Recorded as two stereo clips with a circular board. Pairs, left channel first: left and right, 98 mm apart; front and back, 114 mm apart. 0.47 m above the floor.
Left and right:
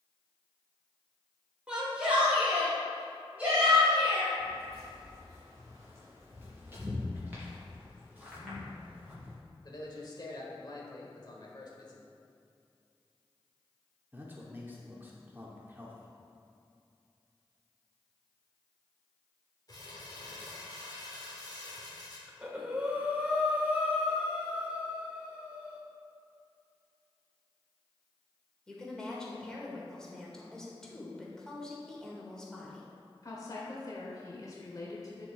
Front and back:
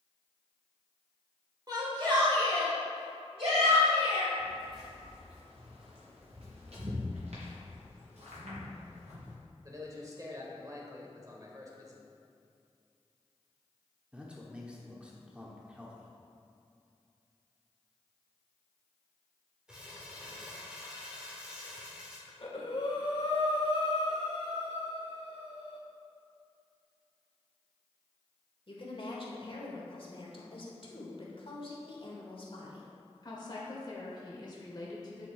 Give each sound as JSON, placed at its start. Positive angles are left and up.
{"t": 1.7, "sound": "a shout", "azimuth_deg": -165, "distance_m": 1.4}
{"t": 4.4, "sound": "footsteps", "azimuth_deg": -130, "distance_m": 1.7}
{"t": 9.6, "sound": "a man speaking", "azimuth_deg": 125, "distance_m": 1.4}
{"t": 14.1, "sound": "a man speaking", "azimuth_deg": -115, "distance_m": 0.8}
{"t": 19.7, "sound": "crumpling", "azimuth_deg": 100, "distance_m": 1.4}
{"t": 22.3, "sound": "breathing", "azimuth_deg": -20, "distance_m": 1.2}
{"t": 28.7, "sound": "a woman speaking", "azimuth_deg": 10, "distance_m": 1.6}
{"t": 33.2, "sound": "a woman speaking", "azimuth_deg": 45, "distance_m": 1.3}